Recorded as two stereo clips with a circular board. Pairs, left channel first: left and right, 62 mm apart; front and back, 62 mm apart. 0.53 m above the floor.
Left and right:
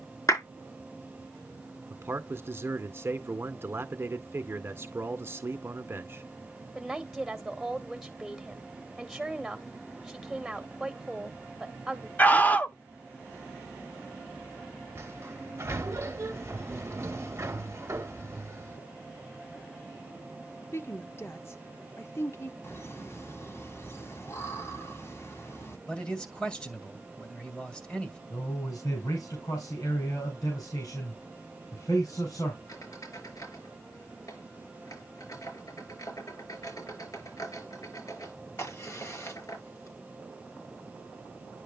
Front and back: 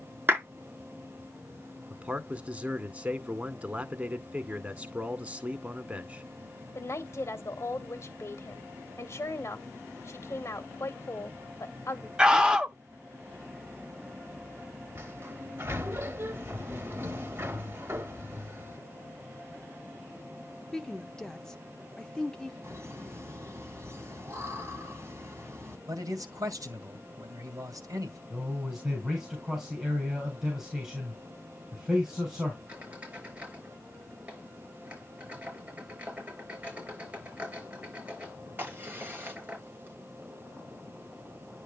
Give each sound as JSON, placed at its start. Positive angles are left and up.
{"t": 0.3, "sound": "a clap", "azimuth_deg": 120, "distance_m": 5.0}
{"t": 1.9, "sound": "a man speaking", "azimuth_deg": -120, "distance_m": 1.9}
{"t": 6.8, "sound": "a woman speaking", "azimuth_deg": -5, "distance_m": 1.6}
{"t": 12.2, "sound": "a scream", "azimuth_deg": 120, "distance_m": 0.9}
{"t": 14.9, "sound": "a sliding door", "azimuth_deg": -130, "distance_m": 1.6}
{"t": 20.7, "sound": "a woman speaking", "azimuth_deg": 80, "distance_m": 1.2}
{"t": 22.6, "sound": "laughter", "azimuth_deg": 135, "distance_m": 3.5}
{"t": 25.9, "sound": "a man speaking", "azimuth_deg": 160, "distance_m": 2.5}
{"t": 28.3, "sound": "a man speaking", "azimuth_deg": 100, "distance_m": 3.5}
{"t": 32.7, "sound": "a squeak", "azimuth_deg": 115, "distance_m": 5.5}
{"t": 38.6, "sound": "a crack", "azimuth_deg": 125, "distance_m": 3.5}